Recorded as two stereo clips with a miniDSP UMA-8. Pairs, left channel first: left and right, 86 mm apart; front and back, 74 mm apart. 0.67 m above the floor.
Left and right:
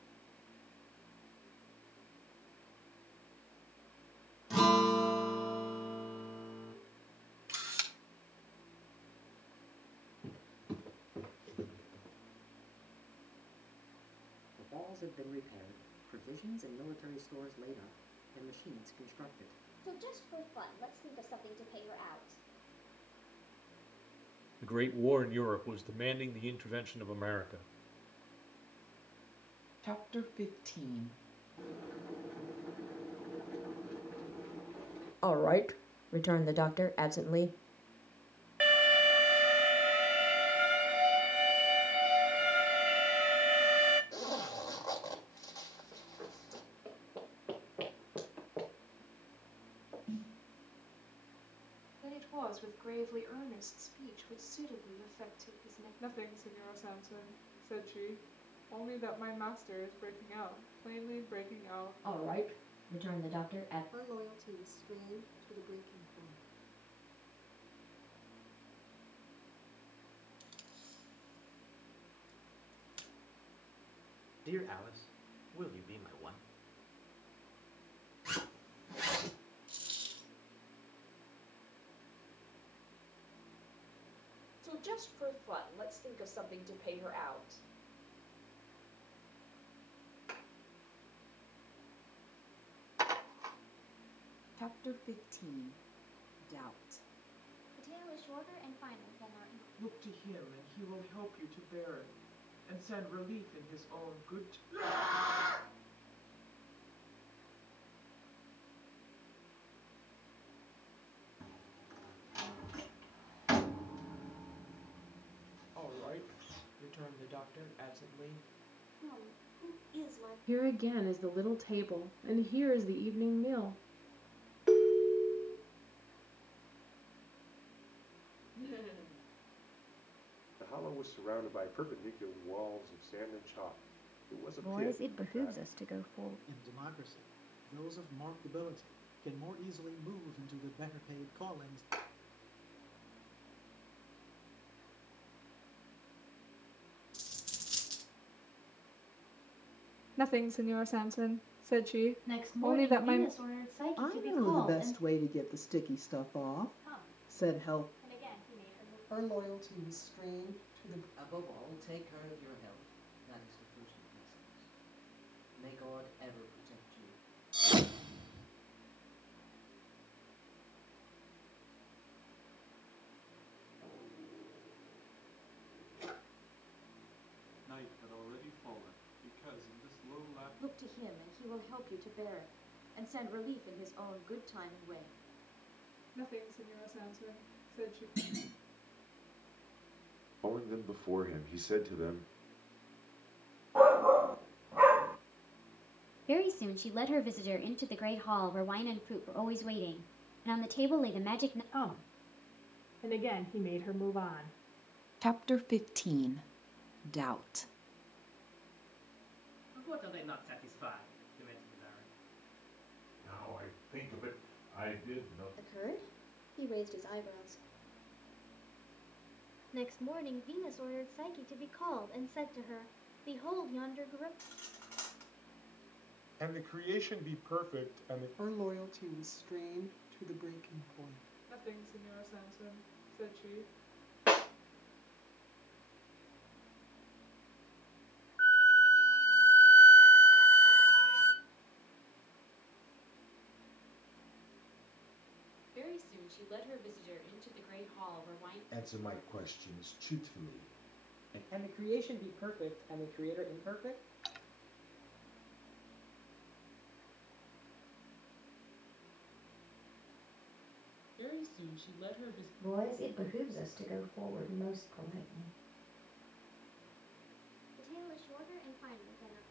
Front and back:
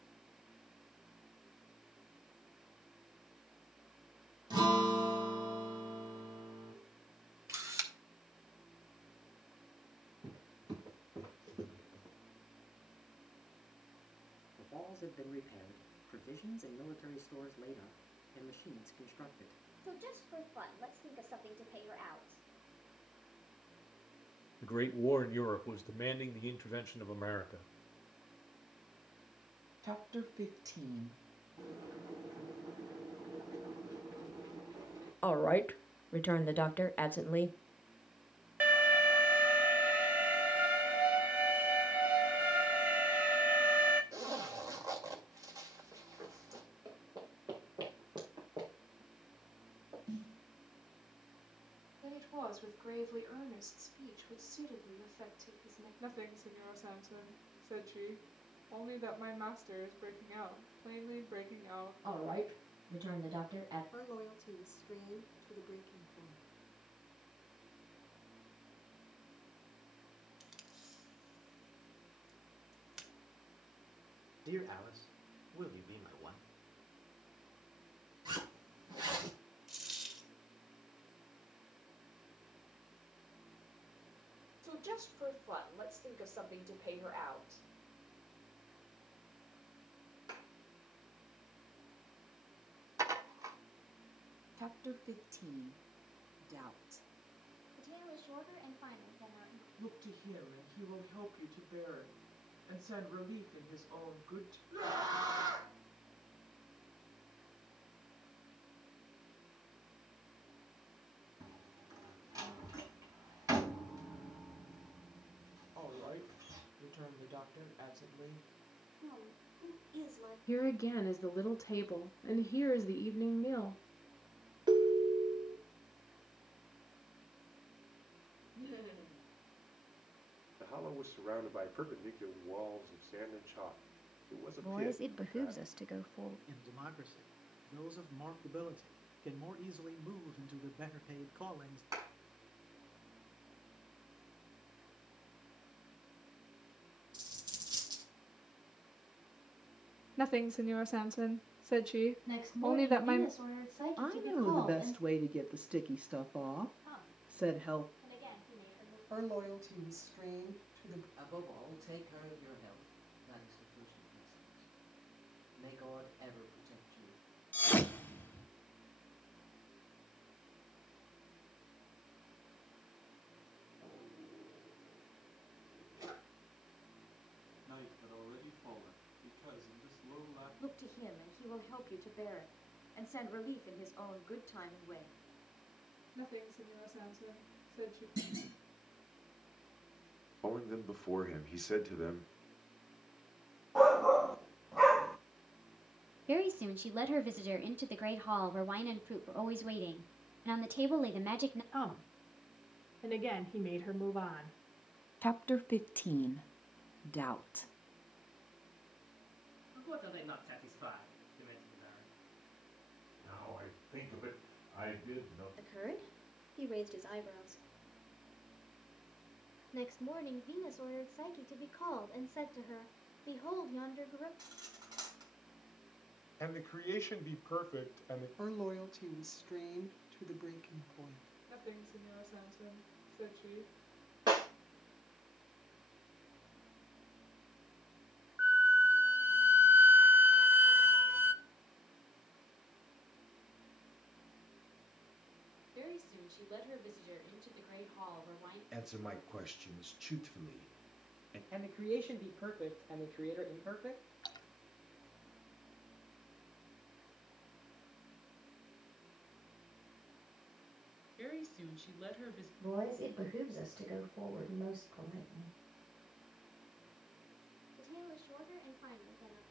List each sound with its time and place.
4.5 s a guitar: straight behind, 3 m
7.5 s a camera shutter: 140° right, 1.5 m
10.2 s footsteps: 165° right, 4.5 m; by 12.2 s 170° right, 5.5 m
14.6 s a man speaking: 50° right, 1.7 m
19.8 s a woman speaking: 120° left, 1.8 m
24.6 s a man speaking: 15° right, 0.8 m
29.8 s a woman speaking: 170° left, 1.7 m
31.6 s boiling: 155° right, 7.5 m
35.2 s a woman speaking: 55° left, 0.7 m
38.6 s an alarm: 150° right, 1.2 m
44.1 s a zipper: 140° left, 2 m
45.9 s running footsteps: 135° right, 3 m; by 50.0 s straight behind, 4.5 m
50.1 s a snare drum: 155° right, 2.5 m
52.0 s a woman speaking: 145° right, 4.5 m
56.0 s a woman speaking: 150° left, 2 m
62.0 s a woman speaking: 160° right, 4.5 m
63.9 s a woman speaking: 55° right, 1.7 m
70.4 s tape being pulled: 95° right, 1.2 m
74.5 s a man speaking: 155° right, 2.0 m
78.2 s a zipper: straight behind, 7.5 m
79.7 s a dropped coin: 95° right, 2.0 m
84.6 s a woman speaking: 135° right, 3 m
90.3 s a clap: 170° right, 6.5 m
93.0 s dishes clattering: 135° right, 0.9 m
94.6 s a woman speaking: 145° left, 1.2 m
97.8 s a woman speaking: 175° left, 4 m
99.8 s a woman speaking: 165° right, 7 m
104.7 s a scream: 150° right, 7.5 m
111.4 s a door slam: 145° right, 4.5 m
115.8 s a woman speaking: 170° right, 3 m
119.0 s a woman speaking: 155° right, 5.5 m
120.5 s a woman speaking: 45° right, 1.6 m
124.7 s a ringtone: 175° right, 0.5 m
128.6 s laughter: straight behind, 4 m
130.6 s a man speaking: 140° left, 1.9 m
134.6 s a woman speaking: 110° right, 0.6 m
136.5 s a man speaking: 110° right, 1.2 m
141.9 s a clap: 140° right, 5 m
147.1 s a dropped coin: 175° left, 2.5 m
150.2 s a woman speaking: 110° right, 0.9 m
152.3 s a woman speaking: 165° right, 4 m
154.0 s a woman speaking: 115° left, 0.6 m
156.8 s a woman speaking: 160° right, 5.5 m
159.1 s a woman speaking: 135° left, 2.5 m
161.2 s a man speaking: 145° right, 3 m
167.5 s a thud: 65° right, 0.7 m
173.8 s a drawer: 150° right, 5.5 m
177.7 s a man speaking: 170° right, 6.5 m
180.6 s a woman speaking: 55° right, 1.7 m
186.2 s a woman speaking: 145° right, 7 m
188.2 s a clunk: 155° right, 8 m
190.4 s a man speaking: 85° right, 1.3 m
193.8 s a shout: 80° right, 0.5 m
196.3 s a woman speaking: 135° left, 1.2 m
201.7 s a woman speaking: 85° left, 1.0 m
205.2 s a woman speaking: straight ahead, 0.5 m
209.7 s a man speaking: 145° right, 5.5 m
213.2 s a man speaking: 145° right, 4 m
215.6 s a woman speaking: 105° left, 1.5 m
219.7 s a woman speaking: 15° left, 0.7 m
224.4 s cutlery clinking: 160° left, 3 m
226.4 s a man speaking: 45° right, 1.1 m
228.4 s a woman speaking: 85° right, 1.3 m
231.5 s a woman speaking: 175° right, 6.5 m
234.3 s breaking glass: 165° right, 6 m
238.4 s a flute: 140° left, 0.5 m
245.8 s a woman speaking: 175° left, 4.5 m
248.7 s a man speaking: 95° left, 1.5 m
251.5 s a man speaking: 120° right, 1.4 m
254.2 s a splash: straight ahead, 0.6 m
261.2 s a woman speaking: 95° left, 2.5 m
262.6 s a woman speaking: 165° right, 3 m
267.8 s a woman speaking: 160° right, 7.5 m